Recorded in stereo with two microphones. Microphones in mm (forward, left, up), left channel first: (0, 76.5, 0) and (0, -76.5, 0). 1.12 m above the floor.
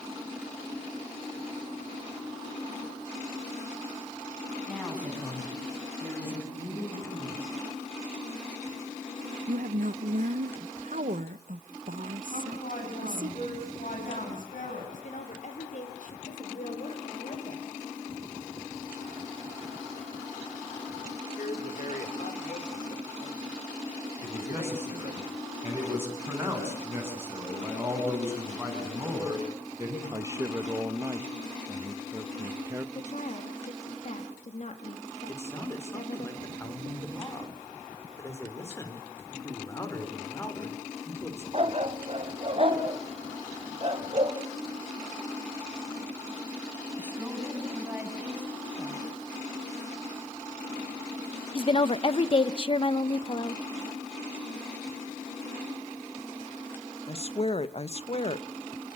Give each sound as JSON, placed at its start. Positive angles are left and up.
{"t": 4.7, "sound": "a woman speaking", "side_deg": 5, "distance_m": 8.5}
{"t": 9.5, "sound": "a woman speaking", "side_deg": -70, "distance_m": 0.7}
{"t": 12.3, "sound": "a woman speaking", "side_deg": 70, "distance_m": 9.0}
{"t": 14.9, "sound": "a woman speaking", "side_deg": 65, "distance_m": 4.0}
{"t": 16.3, "sound": "a woman speaking", "side_deg": 65, "distance_m": 4.5}
{"t": 21.4, "sound": "a woman speaking", "side_deg": 65, "distance_m": 4.5}
{"t": 24.2, "sound": "a man speaking", "side_deg": -15, "distance_m": 9.0}
{"t": 30.1, "sound": "a man speaking", "side_deg": -20, "distance_m": 1.4}
{"t": 33.0, "sound": "a woman speaking", "side_deg": 55, "distance_m": 2.5}
{"t": 35.3, "sound": "a man speaking", "side_deg": 20, "distance_m": 4.5}
{"t": 41.5, "sound": "a dog barking", "side_deg": -45, "distance_m": 2.0}
{"t": 47.0, "sound": "a woman speaking", "side_deg": -15, "distance_m": 8.5}
{"t": 51.5, "sound": "a woman speaking", "side_deg": 35, "distance_m": 0.7}
{"t": 57.1, "sound": "a woman speaking", "side_deg": 45, "distance_m": 1.1}